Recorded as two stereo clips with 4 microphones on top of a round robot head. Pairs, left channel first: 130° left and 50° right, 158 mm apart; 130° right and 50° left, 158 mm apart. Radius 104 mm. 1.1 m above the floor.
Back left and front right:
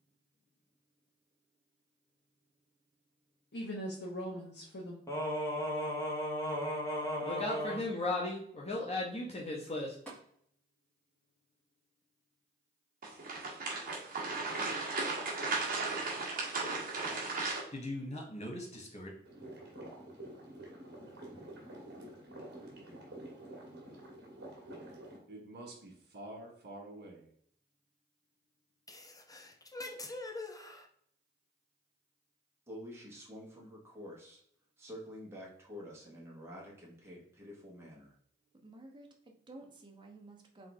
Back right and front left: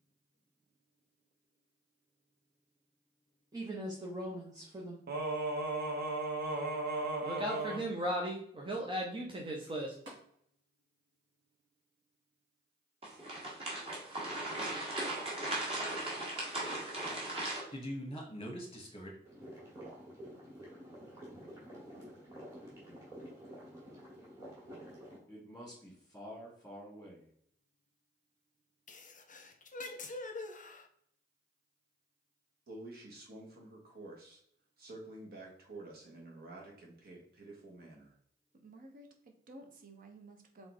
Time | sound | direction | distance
3.5 | a woman speaking | 115° left | 0.9 m
5.1 | singing | 60° left | 1.0 m
7.2 | a man speaking | 95° left | 0.9 m
10.1 | tapping | 45° left | 2.5 m
13.0 | a rattle | 10° right | 1.4 m
17.7 | a man speaking | 175° left | 1.9 m
19.2 | boiling | 25° right | 1.4 m
25.3 | a man speaking | 45° right | 1.4 m
28.9 | a sneeze | 160° right | 0.8 m
32.7 | a man speaking | 25° left | 1.5 m
38.5 | a woman speaking | 15° left | 0.8 m